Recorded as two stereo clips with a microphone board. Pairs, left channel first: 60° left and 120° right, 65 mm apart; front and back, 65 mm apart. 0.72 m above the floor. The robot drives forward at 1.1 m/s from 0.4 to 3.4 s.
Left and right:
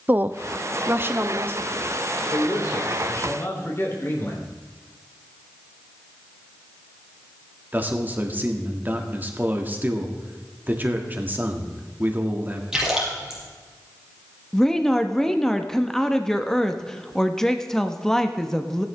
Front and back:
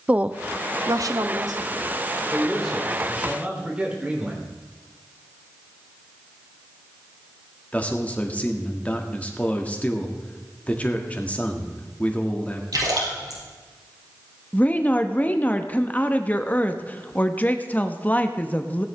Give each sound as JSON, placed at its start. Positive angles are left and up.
{"t": 0.1, "sound": "a woman speaking", "azimuth_deg": -135, "distance_m": 0.5}
{"t": 2.3, "sound": "a man speaking", "azimuth_deg": 80, "distance_m": 2.5}
{"t": 7.7, "sound": "a man speaking", "azimuth_deg": -65, "distance_m": 1.6}
{"t": 12.7, "sound": "a splash", "azimuth_deg": 160, "distance_m": 5.0}
{"t": 14.5, "sound": "a woman speaking", "azimuth_deg": -10, "distance_m": 0.8}